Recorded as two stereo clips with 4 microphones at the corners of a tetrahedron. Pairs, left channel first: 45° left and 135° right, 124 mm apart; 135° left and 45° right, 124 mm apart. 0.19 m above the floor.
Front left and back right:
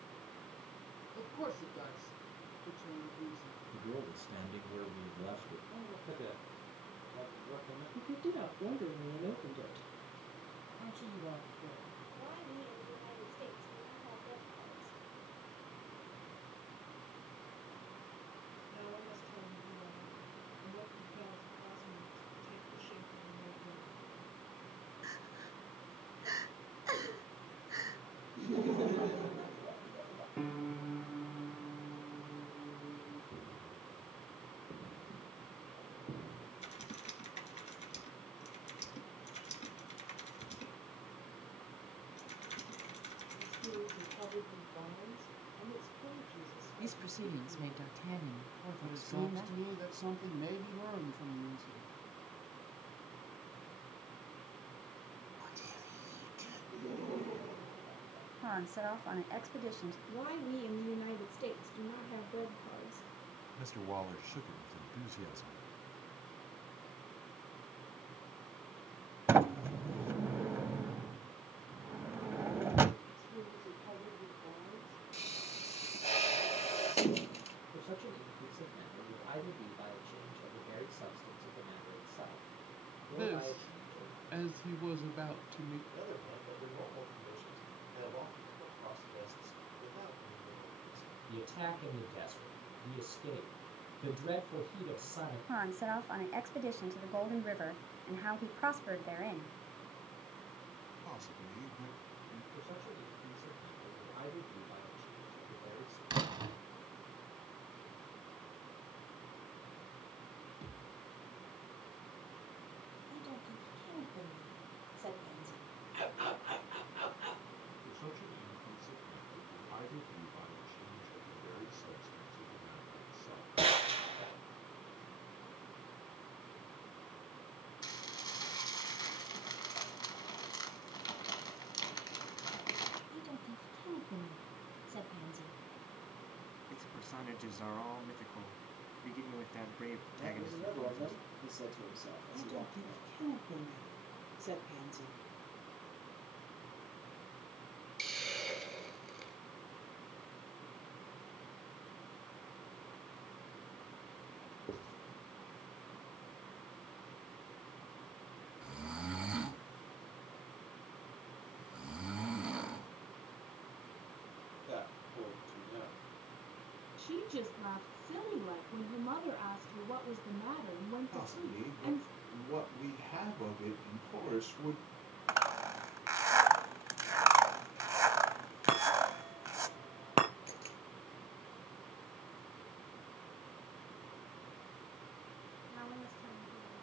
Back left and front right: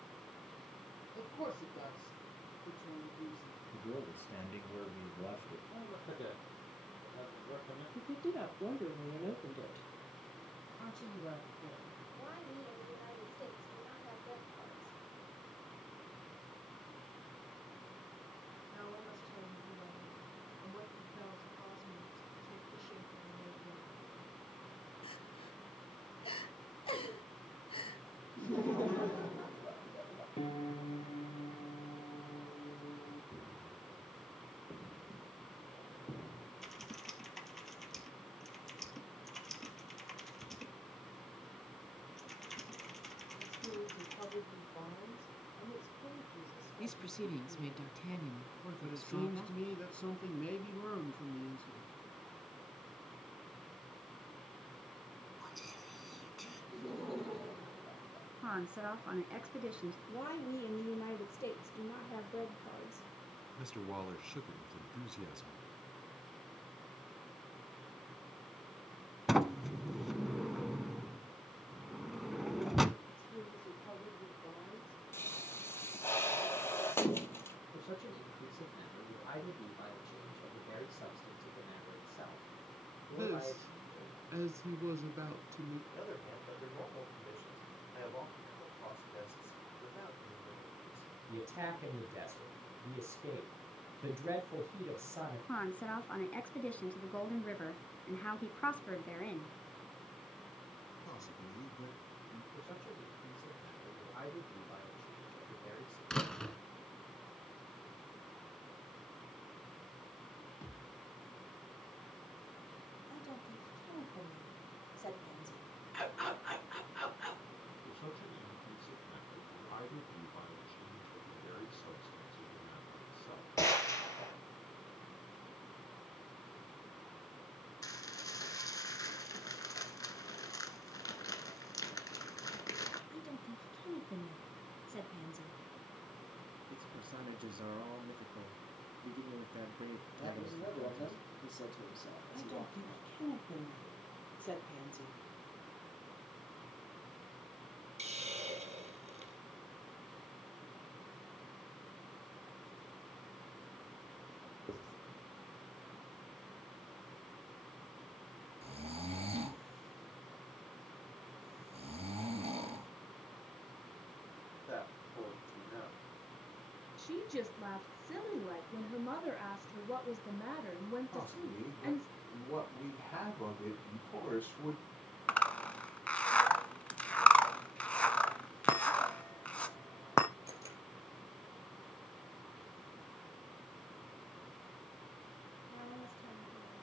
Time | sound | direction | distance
1.1 | a woman speaking | 95° left | 2.5 m
3.7 | a man speaking | 155° right | 3 m
5.7 | a man speaking | 175° left | 5 m
8.0 | a woman speaking | 135° right | 3 m
10.8 | a woman speaking | 140° right | 7.5 m
12.1 | a woman speaking | 140° right | 5.5 m
18.7 | a woman speaking | 135° right | 5.5 m
25.0 | crying | 165° left | 1.2 m
28.4 | laughter | 155° right | 3.5 m
30.4 | a piano | 135° left | 1.1 m
33.3 | footsteps | 135° right | 4 m
36.6 | typing on a keyboard | 50° left | 1.7 m
43.4 | a woman speaking | 160° right | 5.5 m
46.8 | a woman speaking | 145° right | 1.0 m
48.8 | a man speaking | 155° right | 1.3 m
55.4 | whispering | 135° right | 1.5 m
56.7 | laughter | 135° right | 5.5 m
58.4 | a woman speaking | 115° right | 1.3 m
60.1 | a woman speaking | 70° left | 4 m
63.6 | a man speaking | 125° right | 1.0 m
69.3 | a sliding door | 130° right | 0.6 m
73.1 | a woman speaking | 145° right | 6.5 m
75.1 | a pop | 65° left | 1.1 m
77.7 | a man speaking | 175° right | 5.5 m
83.1 | a woman speaking | 75° right | 1.1 m
85.9 | a man speaking | 160° right | 7.5 m
91.3 | a man speaking | 110° right | 2.5 m
95.5 | a woman speaking | 165° right | 1.0 m
101.0 | a man speaking | 135° left | 1.9 m
102.5 | a man speaking | 140° right | 6 m
106.1 | a door slam | 145° right | 1.3 m
110.6 | a thud | 160° right | 7 m
113.1 | a woman speaking | 175° right | 7.5 m
115.9 | a dog barking | 140° right | 7 m
117.8 | a man speaking | 170° left | 5 m
123.6 | a gunshot | 165° right | 3 m
127.8 | dishes clattering | 90° left | 1.1 m
133.1 | a woman speaking | 140° right | 2 m
136.7 | a man speaking | 40° right | 1.5 m
140.2 | a man speaking | straight behind | 5 m
142.3 | a woman speaking | 150° right | 5 m
148.0 | a hiss | 40° right | 1.5 m
154.7 | writing | 10° left | 3 m
158.6 | snoring | 55° right | 1.7 m
164.7 | a man speaking | 155° right | 7 m
167.0 | a woman speaking | 135° right | 2.5 m
171.1 | a man speaking | 150° right | 6 m
175.3 | a zipper | 160° right | 0.8 m
178.7 | a chime | 160° right | 1.6 m
180.5 | a camera shutter | 15° left | 3 m
185.7 | a woman speaking | 160° left | 2.5 m